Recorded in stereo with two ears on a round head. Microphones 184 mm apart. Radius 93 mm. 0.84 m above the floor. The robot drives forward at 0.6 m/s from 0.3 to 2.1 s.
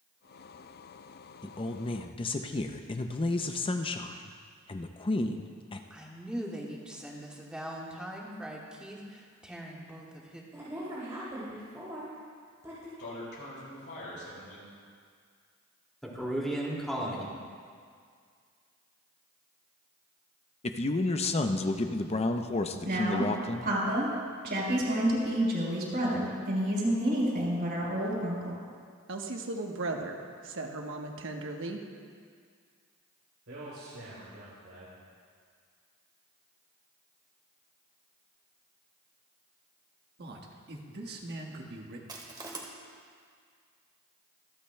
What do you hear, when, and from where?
1.4 s a woman speaking: 20° left (ahead or behind), 0.6 m; by 5.8 s 25° left (ahead or behind), 0.5 m
5.9 s a woman speaking: 5° right (ahead or behind), 1.3 m
10.5 s a woman speaking: 15° right (ahead or behind), 3.5 m
13.0 s a man speaking: 65° left (ahead or behind), 5 m
16.0 s a man speaking: centre (ahead or behind), 2.5 m
20.6 s a man speaking: 30° left (ahead or behind), 0.6 m
22.9 s a woman speaking: 50° right (ahead or behind), 3.5 m
29.1 s a woman speaking: 65° right (ahead or behind), 1.1 m
33.5 s a man speaking: 75° right (ahead or behind), 3 m
40.2 s a man speaking: 55° right (ahead or behind), 1.4 m
42.1 s crushing: 20° right (ahead or behind), 1.4 m